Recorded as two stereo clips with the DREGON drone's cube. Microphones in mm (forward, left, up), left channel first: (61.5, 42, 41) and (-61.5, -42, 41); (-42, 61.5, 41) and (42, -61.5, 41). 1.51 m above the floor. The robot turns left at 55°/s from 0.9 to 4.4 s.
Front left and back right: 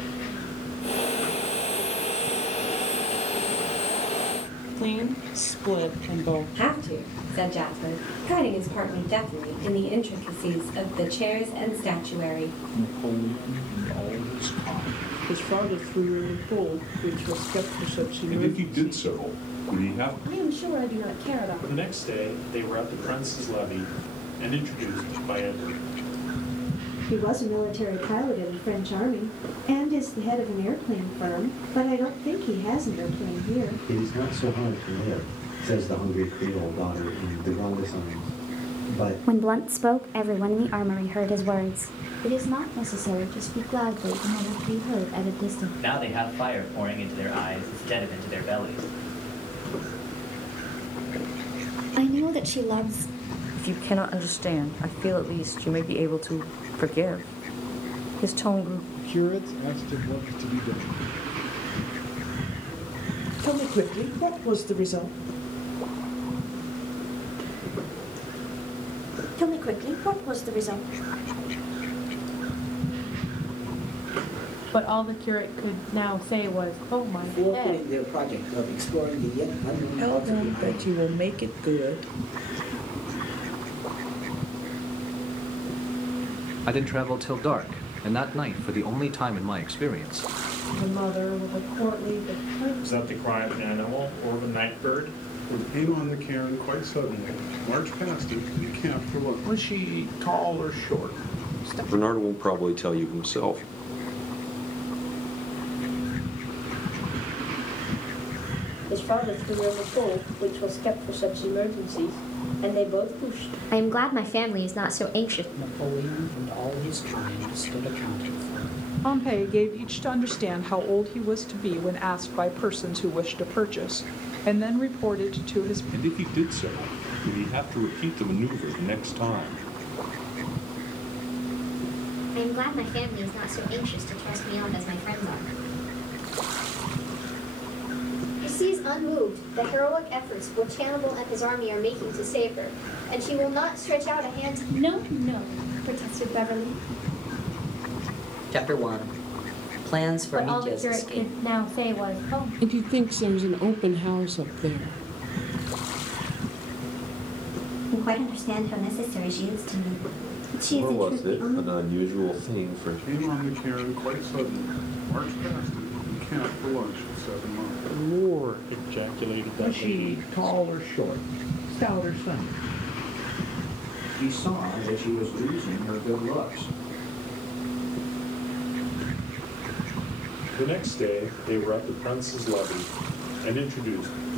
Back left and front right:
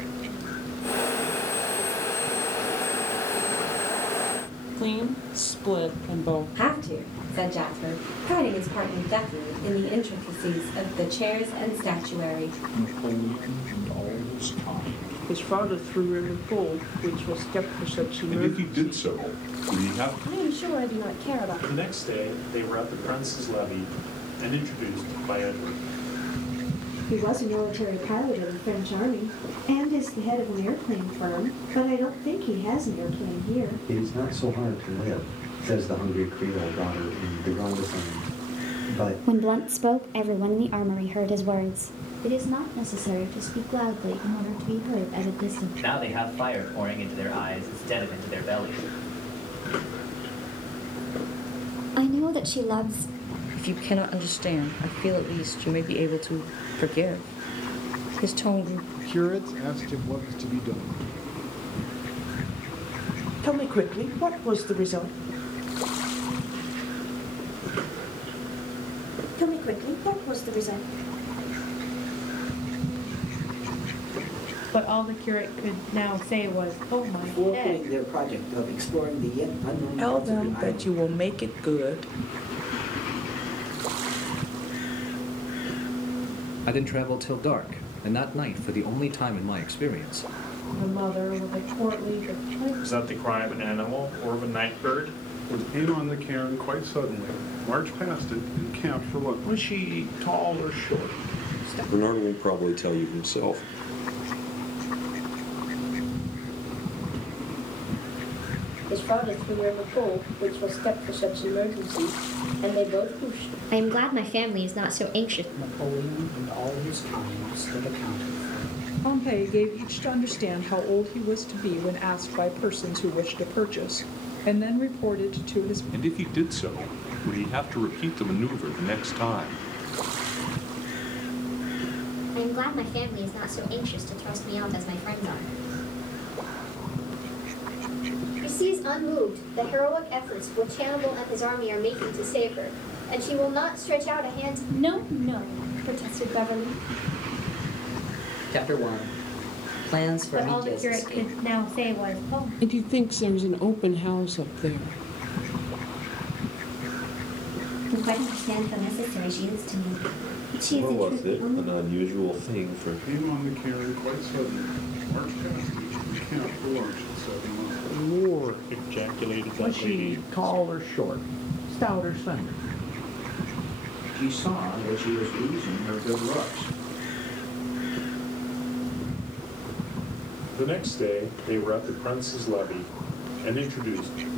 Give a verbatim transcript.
Clean, split, and boom. Have to, said Jasper, priding his partner deftly in the intricacies of the chairs and statuary. Napoleon and all his kind. His father threw in the pool, which was kept for such emergencies. And if he did so, would he have? I am sure I do not care about it. The next day, they were at the Prince's levee and introduced by Edward. He was a military pilot of the French army and is the head of an airplane firm, but I don't think he has an airplane here. It is not so hard to live, says the hungry Creole daughter in the Grande Dame. But when Blunt spoke, everyone in the armory heard his words. It is not necessary to speak loudly in order to be heard at a distance. Now they have fire pouring into their eyes instead of into their bellies. I know that she loves... If you cannot understand, I feel at least you may be able to forgive. His tone grew... Curates asked him what was to be done. Tell me quickly, what was the result? Tell me quickly, what was the result? But all the curate could now say was, oh my head. Your project of exploring the yet unknown... Tell them that you will make it good. I didn't travel till dark, and that night for the only time in my experience. The mother with a courtly but... Was that the cry of an animal or of a night bird? Was in on the cairn quite suddenly. Marched past it, you can't for what. Was she tall or short? Bernard will probably tell you himself. His father threw in the pool, which was kept for such emergencies, and they both pushed. I am glad my family is not so anxious. Napoleon and all his kind stood accounted for. Pompey gave each to understand how old he was to be when asked by persons who wished to purchase, and then reported to his... And if he did so, would he have to repeat the maneuver the next time? I am glad my family is not so anxious to cast me out as my friends are. She is unmoved. The heroic efforts which Hannibal and his army are making to save her, and she will not stretch out a hand to... No, no, protested Beverly. Chapter one. Plans for But all the curate could now say was, oh. And he thinks there's an open house up there. I quite understand how necessary she is to me. She is well, was it an unusual thing for... Being on the cairn quite suddenly. March past it. You can't for lunch at seven months. Lord, ejaculated that was lady. Was she tall or short? Stout or thin? He saw that she was losing her good looks. The next day, they were at the Prince's levee and introduced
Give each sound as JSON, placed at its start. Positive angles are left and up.
{"t": 4.8, "sound": "a woman speaking", "azimuth_deg": 70, "distance_m": 0.8}
{"t": 6.5, "sound": "a woman speaking", "azimuth_deg": 60, "distance_m": 3.0}
{"t": 12.7, "sound": "a man speaking", "azimuth_deg": 90, "distance_m": 1.2}
{"t": 15.3, "sound": "a woman speaking", "azimuth_deg": -155, "distance_m": 1.0}
{"t": 18.3, "sound": "a man speaking", "azimuth_deg": 20, "distance_m": 2.5}
{"t": 20.2, "sound": "a woman speaking", "azimuth_deg": -165, "distance_m": 1.1}
{"t": 21.7, "sound": "a man speaking", "azimuth_deg": 60, "distance_m": 4.0}
{"t": 27.1, "sound": "a woman speaking", "azimuth_deg": 80, "distance_m": 1.9}
{"t": 33.9, "sound": "a man speaking", "azimuth_deg": 25, "distance_m": 2.0}
{"t": 39.3, "sound": "a woman speaking", "azimuth_deg": -75, "distance_m": 0.5}
{"t": 42.2, "sound": "a woman speaking", "azimuth_deg": -75, "distance_m": 0.9}
{"t": 45.8, "sound": "a man speaking", "azimuth_deg": 50, "distance_m": 4.0}
{"t": 52.0, "sound": "a woman speaking", "azimuth_deg": -110, "distance_m": 0.7}
{"t": 53.6, "sound": "a woman speaking", "azimuth_deg": 110, "distance_m": 0.5}
{"t": 59.0, "sound": "a man speaking", "azimuth_deg": 40, "distance_m": 0.5}
{"t": 63.4, "sound": "a woman speaking", "azimuth_deg": 45, "distance_m": 1.2}
{"t": 69.4, "sound": "a woman speaking", "azimuth_deg": 125, "distance_m": 1.3}
{"t": 74.7, "sound": "a woman speaking", "azimuth_deg": 90, "distance_m": 1.0}
{"t": 77.2, "sound": "a man speaking", "azimuth_deg": 40, "distance_m": 4.5}
{"t": 80.0, "sound": "a woman speaking", "azimuth_deg": -145, "distance_m": 0.7}
{"t": 86.7, "sound": "a man speaking", "azimuth_deg": 130, "distance_m": 0.6}
{"t": 90.7, "sound": "a woman speaking", "azimuth_deg": -5, "distance_m": 3.0}
{"t": 92.8, "sound": "a man speaking", "azimuth_deg": 35, "distance_m": 2.0}
{"t": 95.7, "sound": "a man speaking", "azimuth_deg": 25, "distance_m": 1.2}
{"t": 99.5, "sound": "a man speaking", "azimuth_deg": 95, "distance_m": 1.2}
{"t": 101.9, "sound": "a man speaking", "azimuth_deg": 115, "distance_m": 0.7}
{"t": 108.9, "sound": "a woman speaking", "azimuth_deg": 70, "distance_m": 4.5}
{"t": 113.7, "sound": "a woman speaking", "azimuth_deg": -35, "distance_m": 0.7}
{"t": 115.5, "sound": "a man speaking", "azimuth_deg": 45, "distance_m": 4.0}
{"t": 119.0, "sound": "a woman speaking", "azimuth_deg": 120, "distance_m": 0.8}
{"t": 125.9, "sound": "a man speaking", "azimuth_deg": -145, "distance_m": 0.9}
{"t": 132.3, "sound": "a woman speaking", "azimuth_deg": 60, "distance_m": 3.5}
{"t": 138.4, "sound": "a woman speaking", "azimuth_deg": 70, "distance_m": 5.0}
{"t": 144.7, "sound": "a woman speaking", "azimuth_deg": -105, "distance_m": 1.3}
{"t": 148.5, "sound": "a man speaking", "azimuth_deg": 120, "distance_m": 1.5}
{"t": 150.3, "sound": "a woman speaking", "azimuth_deg": 95, "distance_m": 1.0}
{"t": 152.6, "sound": "a woman speaking", "azimuth_deg": 170, "distance_m": 0.5}
{"t": 157.9, "sound": "a woman speaking", "azimuth_deg": -40, "distance_m": 2.5}
{"t": 160.7, "sound": "a man speaking", "azimuth_deg": -85, "distance_m": 1.2}
{"t": 163.1, "sound": "a man speaking", "azimuth_deg": -70, "distance_m": 1.2}
{"t": 167.9, "sound": "a man speaking", "azimuth_deg": 160, "distance_m": 0.6}
{"t": 169.6, "sound": "a man speaking", "azimuth_deg": 60, "distance_m": 0.7}
{"t": 174.2, "sound": "a man speaking", "azimuth_deg": 30, "distance_m": 2.0}
{"t": 180.6, "sound": "a man speaking", "azimuth_deg": 65, "distance_m": 4.5}